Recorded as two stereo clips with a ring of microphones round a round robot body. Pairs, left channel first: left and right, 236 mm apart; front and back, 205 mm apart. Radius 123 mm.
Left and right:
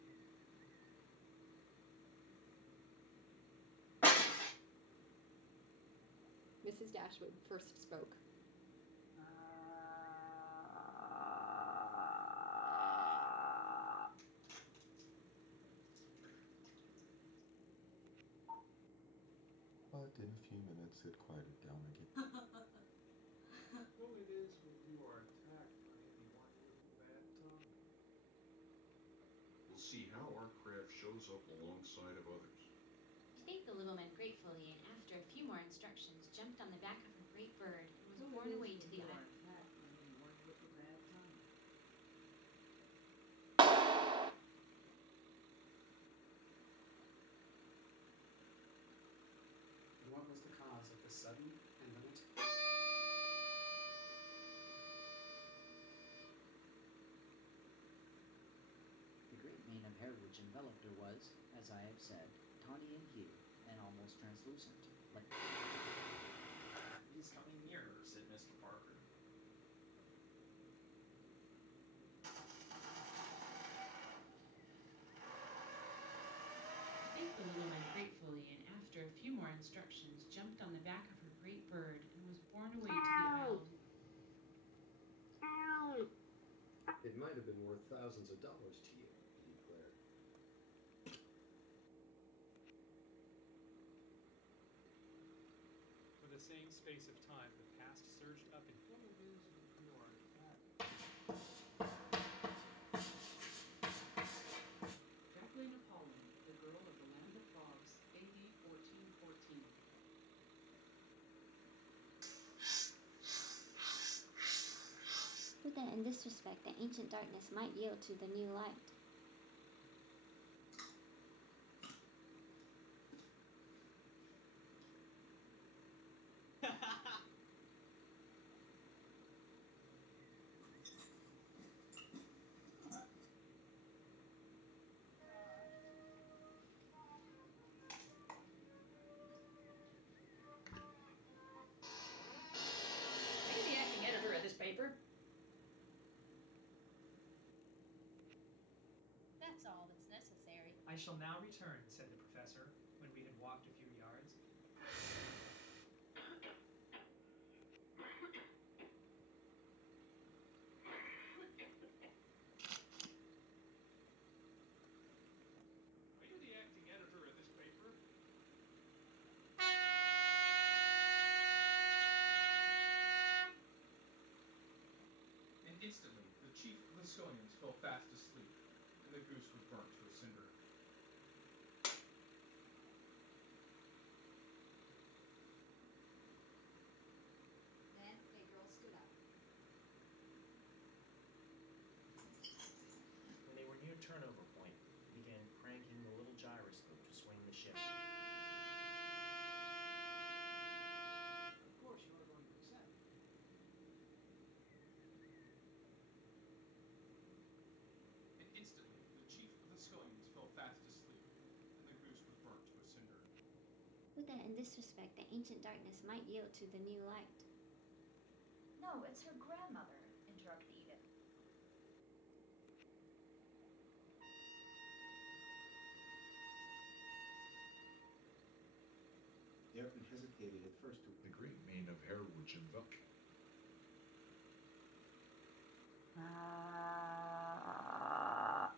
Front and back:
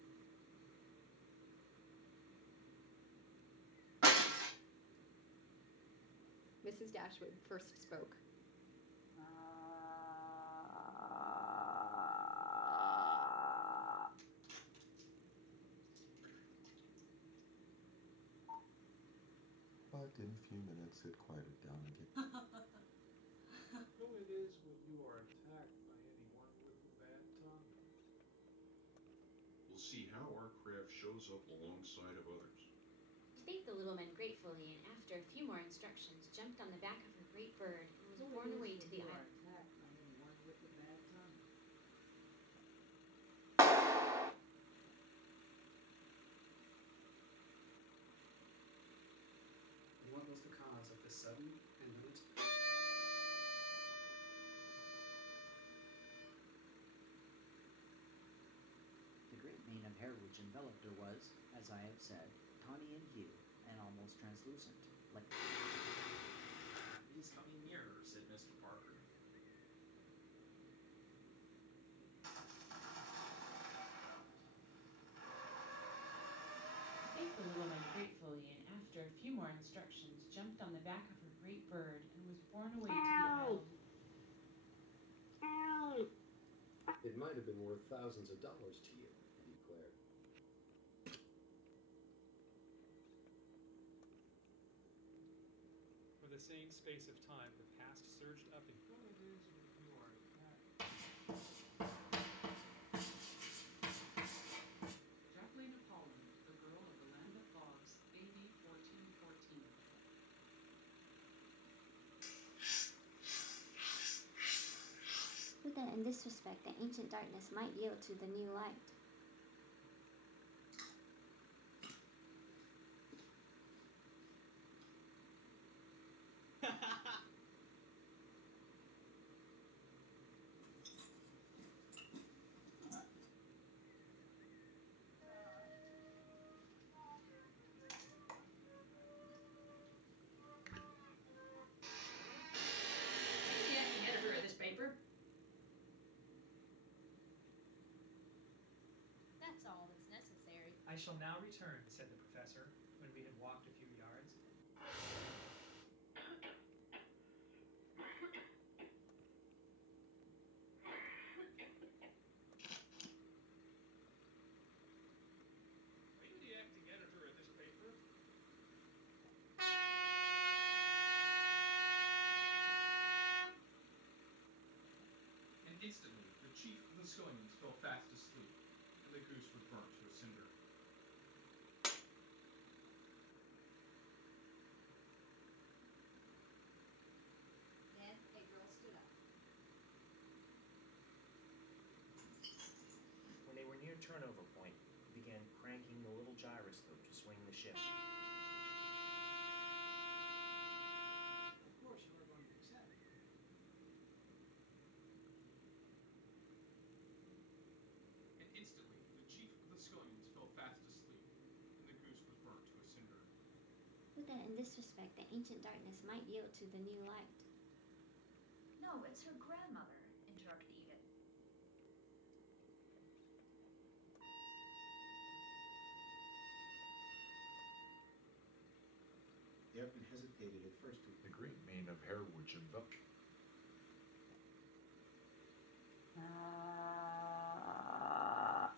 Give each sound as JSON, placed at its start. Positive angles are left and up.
{"t": 4.0, "sound": "breaking glass", "azimuth_deg": 170, "distance_m": 2.5}
{"t": 6.6, "sound": "a woman speaking", "azimuth_deg": -85, "distance_m": 0.7}
{"t": 9.2, "sound": "frying", "azimuth_deg": 60, "distance_m": 0.7}
{"t": 14.2, "sound": "a crack", "azimuth_deg": 170, "distance_m": 5.5}
{"t": 19.9, "sound": "a man speaking", "azimuth_deg": 50, "distance_m": 1.3}
{"t": 22.1, "sound": "laughter", "azimuth_deg": 120, "distance_m": 3.0}
{"t": 24.0, "sound": "a man speaking", "azimuth_deg": 165, "distance_m": 6.0}
{"t": 29.7, "sound": "a man speaking", "azimuth_deg": 165, "distance_m": 5.0}
{"t": 33.4, "sound": "a woman speaking", "azimuth_deg": 105, "distance_m": 2.5}
{"t": 38.2, "sound": "a man speaking", "azimuth_deg": 170, "distance_m": 6.0}
{"t": 43.6, "sound": "a clap", "azimuth_deg": -125, "distance_m": 0.7}
{"t": 50.0, "sound": "a man speaking", "azimuth_deg": 160, "distance_m": 6.0}
{"t": 52.4, "sound": "a violin", "azimuth_deg": 170, "distance_m": 4.5}
{"t": 59.3, "sound": "a man speaking", "azimuth_deg": 130, "distance_m": 0.9}
{"t": 65.3, "sound": "singing", "azimuth_deg": 10, "distance_m": 0.6}
{"t": 67.1, "sound": "a man speaking", "azimuth_deg": 165, "distance_m": 2.5}
{"t": 72.2, "sound": "sawing", "azimuth_deg": -150, "distance_m": 1.7}
{"t": 77.0, "sound": "a woman speaking", "azimuth_deg": -105, "distance_m": 1.6}
{"t": 82.7, "sound": "a cat meowing", "azimuth_deg": 50, "distance_m": 0.7}
{"t": 87.0, "sound": "a man speaking", "azimuth_deg": 55, "distance_m": 2.0}
{"t": 91.1, "sound": "a splash", "azimuth_deg": 150, "distance_m": 0.8}
{"t": 96.2, "sound": "a man speaking", "azimuth_deg": 135, "distance_m": 1.2}
{"t": 98.9, "sound": "a man speaking", "azimuth_deg": 160, "distance_m": 2.5}
{"t": 100.8, "sound": "writing", "azimuth_deg": 175, "distance_m": 6.5}
{"t": 105.3, "sound": "a woman speaking", "azimuth_deg": 150, "distance_m": 4.0}
{"t": 112.2, "sound": "a bird", "azimuth_deg": -25, "distance_m": 0.6}
{"t": 115.6, "sound": "a woman speaking", "azimuth_deg": -130, "distance_m": 0.7}
{"t": 120.7, "sound": "chewing", "azimuth_deg": 140, "distance_m": 2.5}
{"t": 126.6, "sound": "laughter", "azimuth_deg": 140, "distance_m": 1.2}
{"t": 130.6, "sound": "chewing", "azimuth_deg": 170, "distance_m": 5.0}
{"t": 135.2, "sound": "a dropped coin", "azimuth_deg": 175, "distance_m": 2.0}
{"t": 140.7, "sound": "a squeak", "azimuth_deg": 160, "distance_m": 0.8}
{"t": 143.4, "sound": "a man speaking", "azimuth_deg": 155, "distance_m": 6.5}
{"t": 149.4, "sound": "a woman speaking", "azimuth_deg": -50, "distance_m": 0.9}
{"t": 150.9, "sound": "a man speaking", "azimuth_deg": 145, "distance_m": 3.0}
{"t": 154.8, "sound": "a whoosh", "azimuth_deg": -95, "distance_m": 1.3}
{"t": 156.2, "sound": "a cough", "azimuth_deg": 135, "distance_m": 4.0}
{"t": 162.6, "sound": "scissors", "azimuth_deg": -60, "distance_m": 0.7}
{"t": 166.2, "sound": "a man speaking", "azimuth_deg": 150, "distance_m": 3.5}
{"t": 169.6, "sound": "a trumpet", "azimuth_deg": -135, "distance_m": 1.3}
{"t": 175.6, "sound": "a man speaking", "azimuth_deg": -170, "distance_m": 3.0}
{"t": 181.8, "sound": "breaking glass", "azimuth_deg": 90, "distance_m": 1.3}
{"t": 187.9, "sound": "a woman speaking", "azimuth_deg": 165, "distance_m": 5.0}
{"t": 192.1, "sound": "chewing", "azimuth_deg": 175, "distance_m": 4.0}
{"t": 193.5, "sound": "a man speaking", "azimuth_deg": 75, "distance_m": 1.7}
{"t": 197.7, "sound": "a trumpet", "azimuth_deg": 175, "distance_m": 1.3}
{"t": 201.6, "sound": "a man speaking", "azimuth_deg": 160, "distance_m": 4.5}
{"t": 208.4, "sound": "a man speaking", "azimuth_deg": -165, "distance_m": 2.5}
{"t": 214.2, "sound": "a woman speaking", "azimuth_deg": -135, "distance_m": 1.0}
{"t": 218.8, "sound": "a woman speaking", "azimuth_deg": -170, "distance_m": 2.5}
{"t": 224.2, "sound": "a trumpet", "azimuth_deg": -145, "distance_m": 1.0}
{"t": 229.7, "sound": "a man speaking", "azimuth_deg": 150, "distance_m": 4.0}
{"t": 231.2, "sound": "a man speaking", "azimuth_deg": 75, "distance_m": 1.5}
{"t": 232.9, "sound": "a finger snap", "azimuth_deg": 175, "distance_m": 4.5}
{"t": 236.2, "sound": "frying", "azimuth_deg": 10, "distance_m": 0.7}